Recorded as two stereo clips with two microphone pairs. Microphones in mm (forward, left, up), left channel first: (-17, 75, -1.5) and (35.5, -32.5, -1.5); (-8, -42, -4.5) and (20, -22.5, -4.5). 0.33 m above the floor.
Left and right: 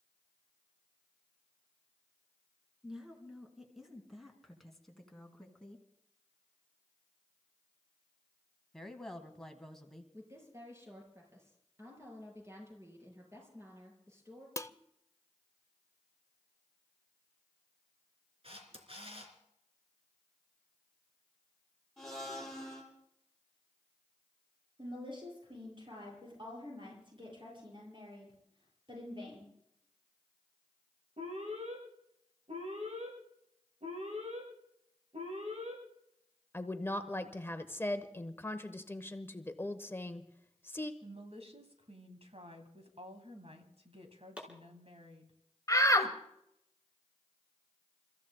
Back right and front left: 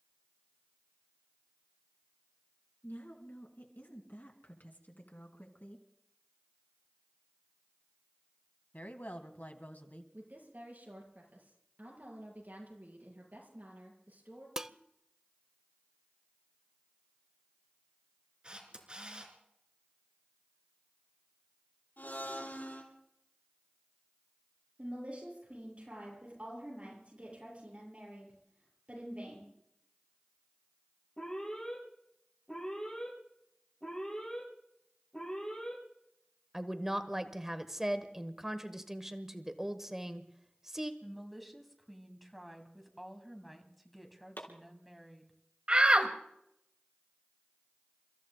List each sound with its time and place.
2.8 s a woman speaking: 145° right, 4 m; by 5.8 s 165° right, 3 m
8.7 s a woman speaking: 160° right, 2 m
10.1 s a woman speaking: straight ahead, 6.5 m
14.6 s dishes clattering: 90° left, 0.6 m
18.4 s a camera shutter: 30° right, 3 m
22.0 s a blender: 160° right, 6.5 m
24.8 s a woman speaking: 20° right, 8.5 m
31.2 s an alarm: 80° right, 7.5 m
36.5 s a woman speaking: 90° left, 1.2 m
41.0 s a woman speaking: 55° right, 2.5 m
44.4 s chopping: 145° right, 4.5 m
45.7 s a shout: 70° left, 1.4 m